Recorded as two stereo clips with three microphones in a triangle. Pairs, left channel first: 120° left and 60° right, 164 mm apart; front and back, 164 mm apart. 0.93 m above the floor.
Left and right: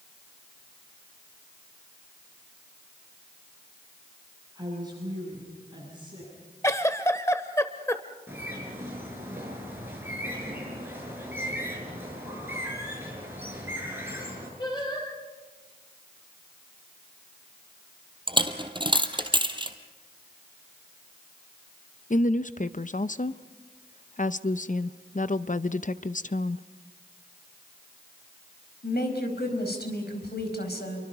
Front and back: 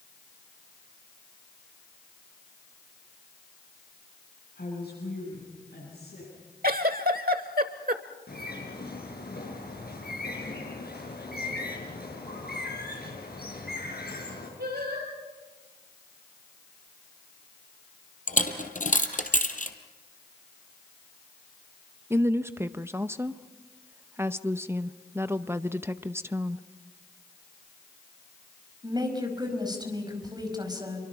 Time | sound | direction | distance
4.5 | a woman speaking | 5° left | 9 m
6.6 | a giggle | 170° right | 1.1 m
8.3 | a bird | 15° left | 6 m
14.6 | singing | 175° right | 9 m
18.3 | a dropped coin | 5° right | 1.5 m
22.1 | a woman speaking | 110° left | 0.6 m
28.8 | a woman speaking | 115° left | 5 m